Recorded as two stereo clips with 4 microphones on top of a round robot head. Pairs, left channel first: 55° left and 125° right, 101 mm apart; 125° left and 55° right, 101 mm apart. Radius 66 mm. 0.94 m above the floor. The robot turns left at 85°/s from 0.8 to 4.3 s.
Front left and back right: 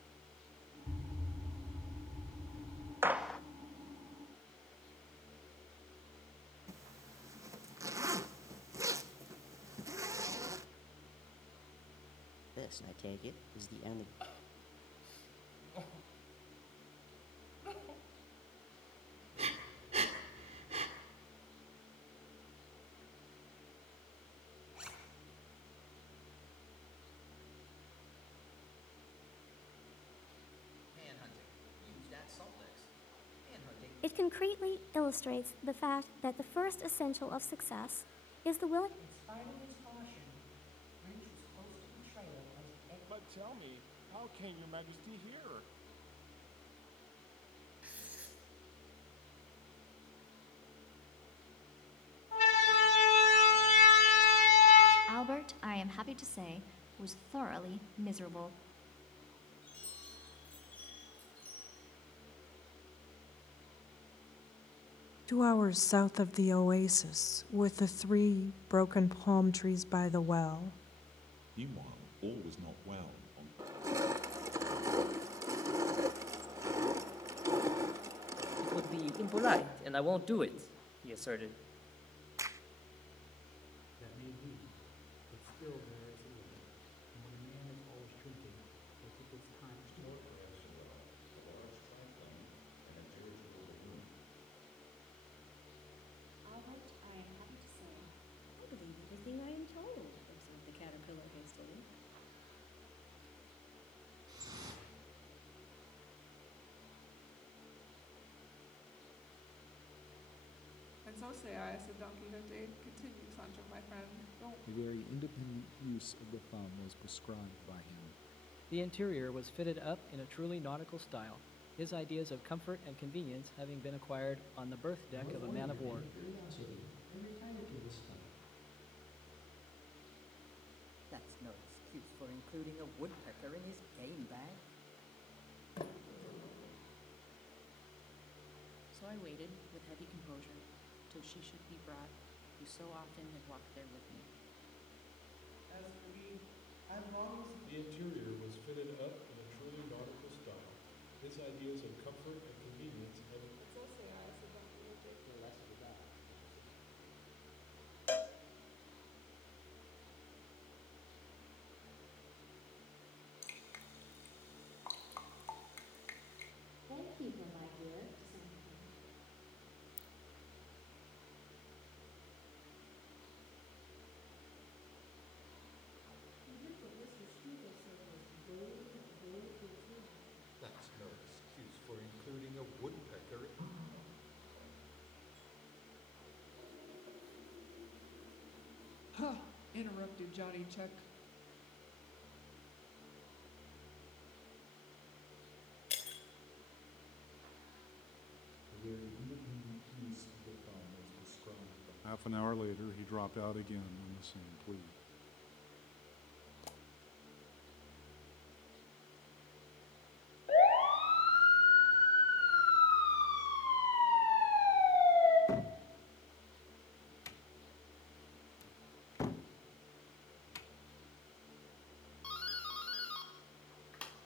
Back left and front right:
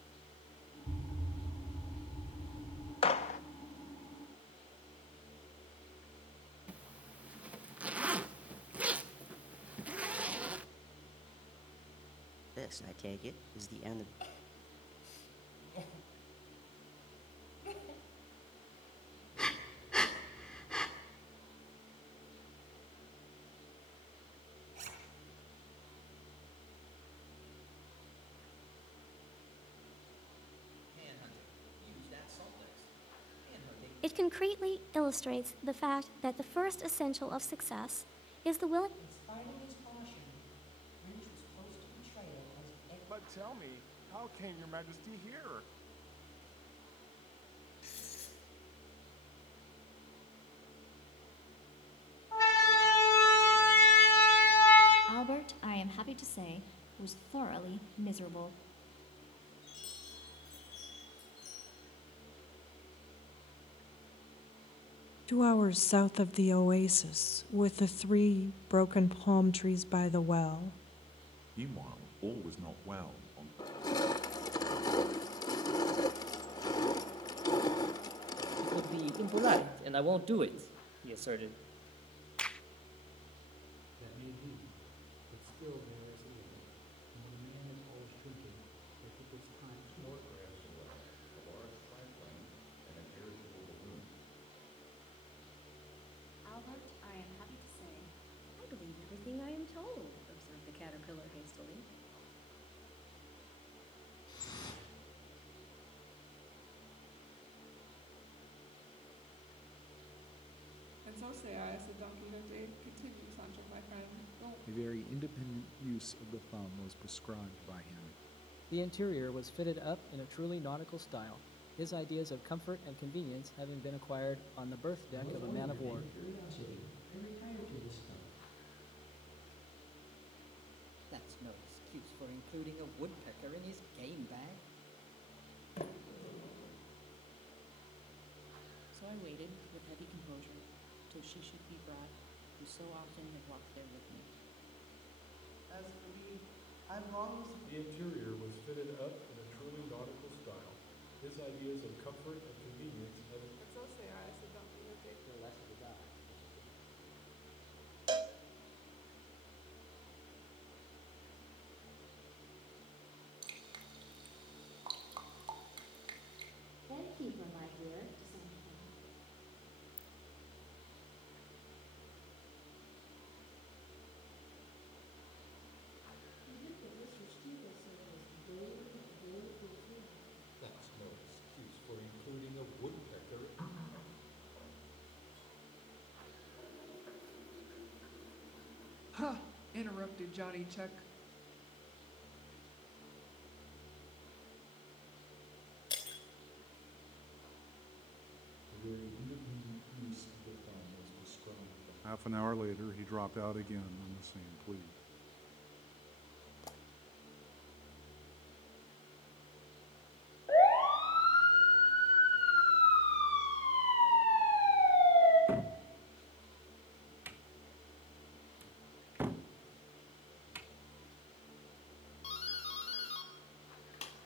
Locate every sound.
0.9 s an explosion: 65° right, 1.4 m; by 2.9 s 120° left, 1.4 m
3.0 s a gunshot: 165° left, 0.6 m; by 3.4 s 135° left, 0.6 m
6.7 s a zipper: 115° right, 0.7 m
12.6 s a man speaking: 35° left, 0.7 m
14.2 s crying: 130° left, 1.7 m
19.4 s breathing: 150° right, 2 m
24.7 s a zipper: 45° right, 4.5 m
30.9 s a man speaking: 35° right, 5 m
34.0 s a woman speaking: 30° left, 0.5 m
39.0 s a woman speaking: 160° left, 6.5 m
43.1 s a man speaking: 110° right, 1.0 m
47.8 s writing: 155° left, 3.5 m
52.3 s a siren: 70° left, 7 m; by 55.0 s 55° left, 7.5 m
55.1 s a woman speaking: 150° left, 1.3 m
59.6 s a chime: 130° left, 9 m
65.3 s a woman speaking: 110° left, 0.5 m
71.6 s a man speaking: 125° right, 1.3 m
73.6 s crushing: 175° left, 0.7 m
78.6 s a man speaking: 40° right, 1.3 m
82.4 s a crack: 160° right, 0.6 m
84.0 s a man speaking: 20° right, 3.5 m
89.9 s a man speaking: 60° left, 5.5 m
96.4 s a woman speaking: 160° right, 2.5 m
98.6 s a woman speaking: 45° left, 2.5 m
104.3 s dripping: straight behind, 4.5 m
111.0 s a woman speaking: 40° right, 3 m
114.7 s a man speaking: 45° left, 0.7 m
118.7 s a man speaking: 125° left, 0.5 m
125.1 s a man speaking: 100° left, 8 m
131.1 s a man speaking: 60° right, 1.4 m
135.8 s a sliding door: 100° left, 1.2 m
138.9 s a woman speaking: 30° right, 1.5 m
145.7 s a woman speaking: 110° right, 5 m
147.7 s a man speaking: 60° left, 4.5 m
153.6 s a woman speaking: 170° right, 3.5 m
155.2 s a man speaking: 65° left, 2.0 m
158.1 s a cowbell: 15° right, 1.1 m
163.4 s dripping: 15° right, 2.5 m
166.9 s a woman speaking: 90° right, 3.5 m
170.0 s a ringtone: 55° left, 1.9 m
176.5 s a woman speaking: 125° left, 9 m
180.6 s a man speaking: 145° left, 3.5 m
183.6 s a running tap: 155° right, 3 m
189.1 s a woman speaking: 35° left, 1.6 m
195.9 s breaking glass: 80° left, 3 m
198.7 s a man speaking: 65° right, 4.5 m
202.0 s a man speaking: 10° left, 0.6 m
206.6 s a pop: 70° left, 0.7 m
210.5 s a siren: 65° left, 3.5 m; by 215.4 s 125° left, 7 m
215.5 s a cupboard door: 10° left, 1.2 m
222.2 s a doorbell: 130° left, 2 m